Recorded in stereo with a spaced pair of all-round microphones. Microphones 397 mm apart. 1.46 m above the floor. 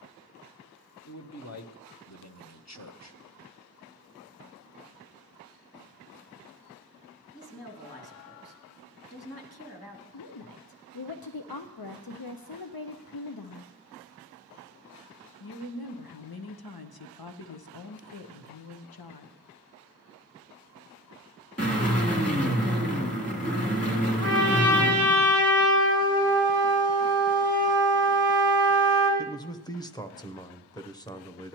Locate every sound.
1.1 s a man speaking: 45° left (ahead or behind), 1.0 m
7.3 s a woman speaking: 20° left (ahead or behind), 2.5 m
10.1 s a woman speaking: 65° left (ahead or behind), 0.6 m
15.4 s a woman speaking: 70° left (ahead or behind), 0.9 m
21.6 s a drill: 20° left (ahead or behind), 3 m
24.2 s a trumpet: 75° left (ahead or behind), 7.5 m
29.2 s a man speaking: 10° left (ahead or behind), 0.8 m